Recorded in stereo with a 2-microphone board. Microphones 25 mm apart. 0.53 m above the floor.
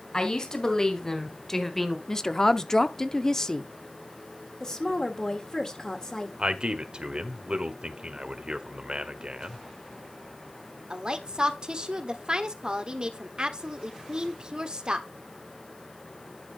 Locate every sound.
0.1 s a woman speaking: 35° left (ahead or behind), 2 m; by 2.0 s 5° left (ahead or behind), 1.6 m
2.1 s a woman speaking: 25° left (ahead or behind), 0.8 m
4.6 s a woman speaking: 35° left (ahead or behind), 1.7 m
6.4 s a man speaking: 45° right (ahead or behind), 1.4 m
10.9 s a woman speaking: 35° right (ahead or behind), 1.4 m